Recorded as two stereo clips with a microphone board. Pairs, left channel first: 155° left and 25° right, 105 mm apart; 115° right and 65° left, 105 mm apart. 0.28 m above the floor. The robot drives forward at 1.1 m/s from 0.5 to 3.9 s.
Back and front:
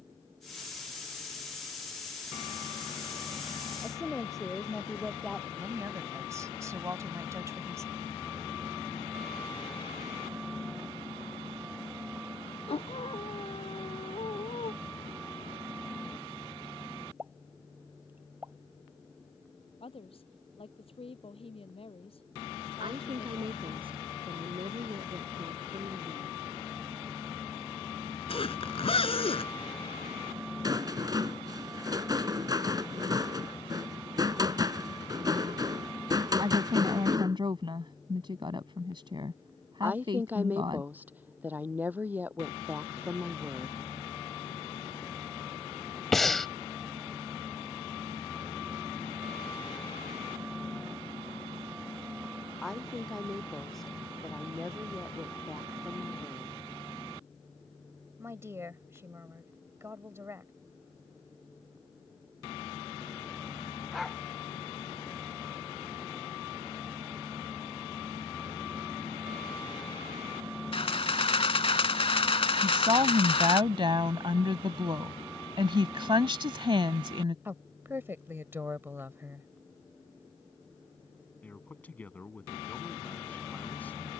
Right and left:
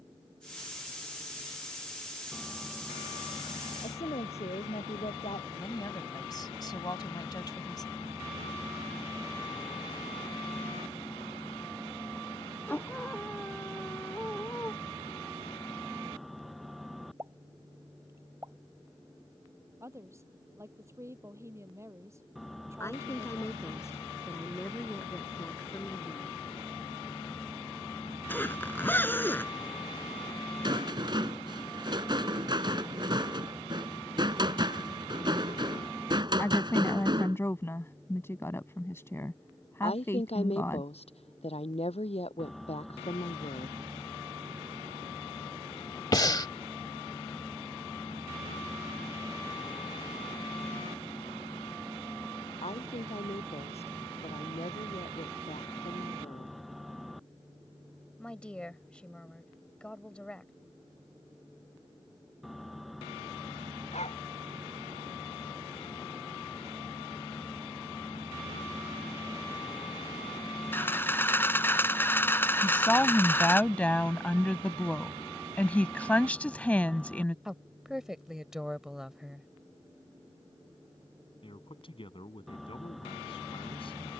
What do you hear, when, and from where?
3.8 s a woman speaking: 115° right
5.5 s a woman speaking: 75° right
12.7 s a scream: 175° left
17.2 s a pop: 30° left
19.8 s a woman speaking: 130° left
22.8 s a woman speaking: 50° right
28.3 s a zipper: 175° left
30.6 s a rattle: 25° left
36.4 s a woman speaking: 50° right
39.8 s a woman speaking: 95° right
46.1 s breathing: 115° right
52.6 s a woman speaking: 115° right
58.2 s a woman speaking: 45° right
63.9 s a dog barking: 115° right
70.7 s a camera shutter: straight behind
72.6 s a woman speaking: 40° right
77.5 s a woman speaking: 10° right
81.4 s a man speaking: 130° right